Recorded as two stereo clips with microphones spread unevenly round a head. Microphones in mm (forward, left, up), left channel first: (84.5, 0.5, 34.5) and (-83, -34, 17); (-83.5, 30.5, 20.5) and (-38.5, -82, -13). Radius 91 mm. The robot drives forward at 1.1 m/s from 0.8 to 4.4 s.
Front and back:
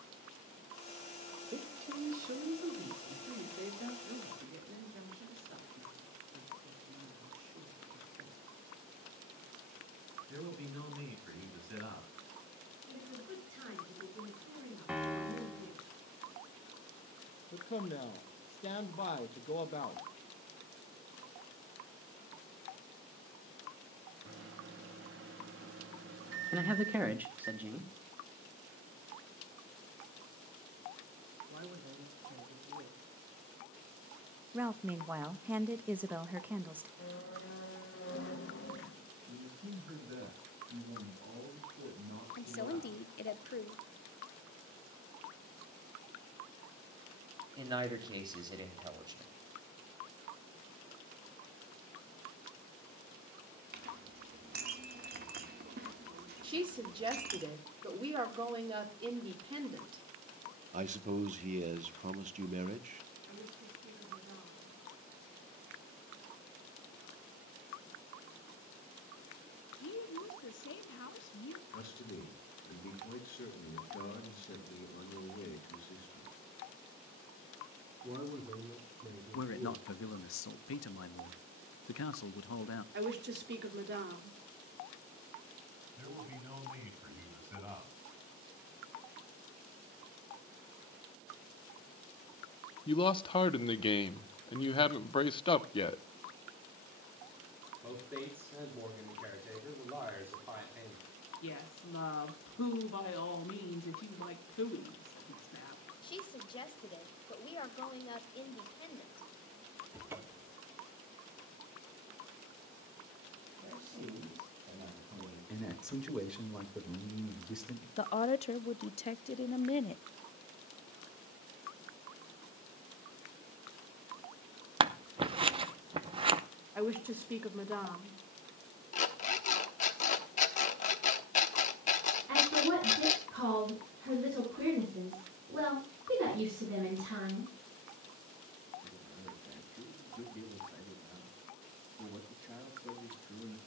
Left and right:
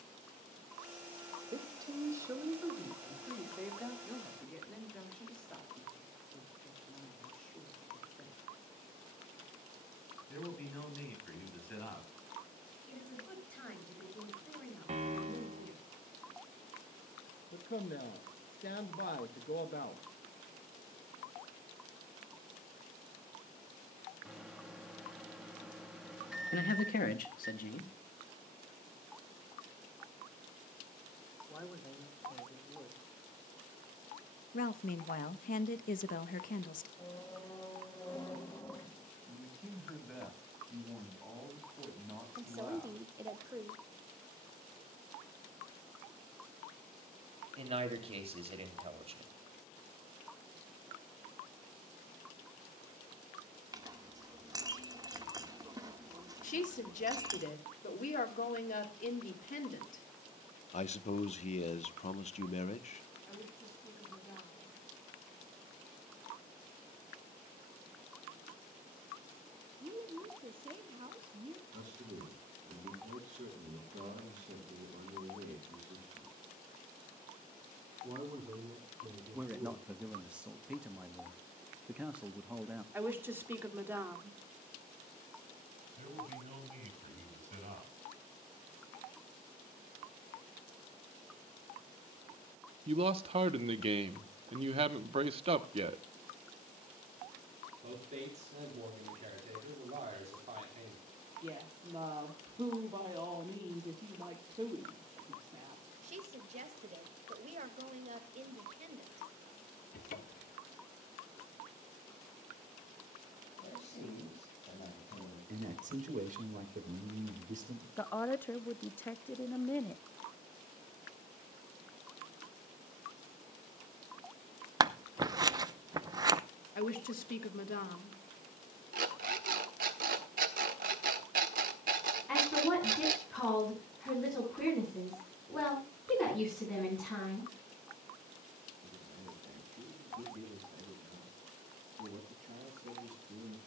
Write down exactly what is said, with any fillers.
Fifteen shillings a week until you saved up, you'll never get an injunction to stop you. There will be no need for you to sit up. It is a good time to begin clearing up the new year. The criminal stands by to go about. Can I have the carriage? Said Jimmy. Why would I hand it to you? Ralph, meanwhile, handed Isabel her candlestick. When the king heard that, he warned all the court not to laugh. And so indeed it had proved. In neither case is it intelligible. She suggested it, but we are growing up independent. I suppose he has promised you marriage? I wish to speak of Madame. We use the same house you... As to me, and be quite certain that God has sent me on your way to assist you. Why were they not made? Were it not for villainous saltpetre, my lord, the castle would hold out. I wish to speak of Madame. There will be no need for you to sit up. You lost heart in the game, and you haven't braced up yet. Both Bates and Morgan the caretaker were liars of high payment. Yes, love, pooh by all means if you like pooing, said Miss Mapp. She suggested it, but we are growing up independent. There seems, said my companion, in that situation like the ringing of distant... The auditor would detect it in a minute. I wish to speak of Madame. As for what Dick called her little queernesses, well, we got used to them in time. As a matter of fact, she was a good deal excited now. For what the child said was true in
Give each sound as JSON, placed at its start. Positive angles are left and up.
{"t": 1.5, "sound": "a woman speaking", "azimuth_deg": -110, "distance_m": 1.9}
{"t": 4.0, "sound": "a woman speaking", "azimuth_deg": -160, "distance_m": 2.0}
{"t": 10.3, "sound": "a man speaking", "azimuth_deg": -175, "distance_m": 7.5}
{"t": 12.9, "sound": "a woman speaking", "azimuth_deg": -170, "distance_m": 8.0}
{"t": 14.9, "sound": "a piano", "azimuth_deg": -85, "distance_m": 1.2}
{"t": 17.5, "sound": "a man speaking", "azimuth_deg": 70, "distance_m": 0.9}
{"t": 24.2, "sound": "a microwave", "azimuth_deg": -155, "distance_m": 1.5}
{"t": 26.5, "sound": "a man speaking", "azimuth_deg": 110, "distance_m": 1.3}
{"t": 31.5, "sound": "a man speaking", "azimuth_deg": -170, "distance_m": 3.0}
{"t": 34.5, "sound": "a woman speaking", "azimuth_deg": 110, "distance_m": 0.8}
{"t": 37.0, "sound": "a squeak", "azimuth_deg": 40, "distance_m": 1.0}
{"t": 39.3, "sound": "a man speaking", "azimuth_deg": -155, "distance_m": 6.0}
{"t": 42.4, "sound": "a woman speaking", "azimuth_deg": -10, "distance_m": 1.0}
{"t": 47.6, "sound": "a man speaking", "azimuth_deg": -105, "distance_m": 3.0}
{"t": 53.7, "sound": "a clink", "azimuth_deg": -130, "distance_m": 1.6}
{"t": 56.4, "sound": "a woman speaking", "azimuth_deg": 125, "distance_m": 2.5}
{"t": 60.7, "sound": "a man speaking", "azimuth_deg": 150, "distance_m": 0.9}
{"t": 63.3, "sound": "a woman speaking", "azimuth_deg": 180, "distance_m": 6.5}
{"t": 69.8, "sound": "a woman speaking", "azimuth_deg": -5, "distance_m": 1.3}
{"t": 71.7, "sound": "a man speaking", "azimuth_deg": -25, "distance_m": 3.5}
{"t": 78.0, "sound": "a man speaking", "azimuth_deg": -115, "distance_m": 8.0}
{"t": 79.3, "sound": "a man speaking", "azimuth_deg": 15, "distance_m": 0.8}
{"t": 82.9, "sound": "a woman speaking", "azimuth_deg": -140, "distance_m": 2.5}
{"t": 86.0, "sound": "a man speaking", "azimuth_deg": -95, "distance_m": 8.0}
{"t": 92.9, "sound": "a man speaking", "azimuth_deg": -50, "distance_m": 0.8}
{"t": 97.8, "sound": "a man speaking", "azimuth_deg": -90, "distance_m": 3.5}
{"t": 101.4, "sound": "a woman speaking", "azimuth_deg": 0, "distance_m": 1.8}
{"t": 106.0, "sound": "a woman speaking", "azimuth_deg": -50, "distance_m": 1.8}
{"t": 109.9, "sound": "a cupboard door", "azimuth_deg": 115, "distance_m": 1.0}
{"t": 113.6, "sound": "a man speaking", "azimuth_deg": 135, "distance_m": 6.0}
{"t": 115.5, "sound": "a man speaking", "azimuth_deg": -80, "distance_m": 3.5}
{"t": 118.0, "sound": "a woman speaking", "azimuth_deg": 20, "distance_m": 0.5}
{"t": 124.8, "sound": "scissors", "azimuth_deg": -115, "distance_m": 0.7}
{"t": 126.8, "sound": "a woman speaking", "azimuth_deg": 110, "distance_m": 1.5}
{"t": 128.9, "sound": "an alarm clock", "azimuth_deg": -25, "distance_m": 1.0}
{"t": 132.3, "sound": "a woman speaking", "azimuth_deg": -170, "distance_m": 9.5}
{"t": 138.8, "sound": "a man speaking", "azimuth_deg": -90, "distance_m": 6.0}